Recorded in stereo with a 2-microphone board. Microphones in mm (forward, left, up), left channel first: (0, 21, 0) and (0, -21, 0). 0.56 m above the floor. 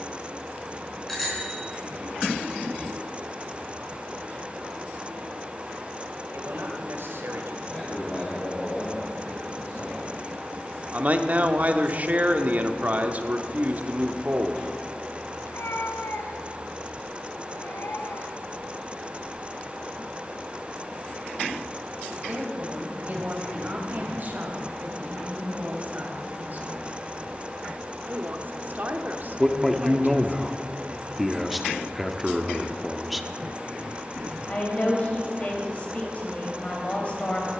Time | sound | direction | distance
1.1 | a bicycle bell | centre (ahead or behind) | 4.5 m
6.3 | a man speaking | 65° right (ahead or behind) | 2.5 m
7.7 | a man speaking | 40° left (ahead or behind) | 3 m
10.9 | a man speaking | 40° right (ahead or behind) | 0.9 m
15.4 | a cat meowing | 70° left (ahead or behind) | 1.6 m
22.2 | a woman speaking | 45° right (ahead or behind) | 2.5 m
28.1 | a woman speaking | 50° right (ahead or behind) | 1.2 m
29.4 | a man speaking | 5° right (ahead or behind) | 0.8 m
34.5 | a woman speaking | 35° left (ahead or behind) | 3 m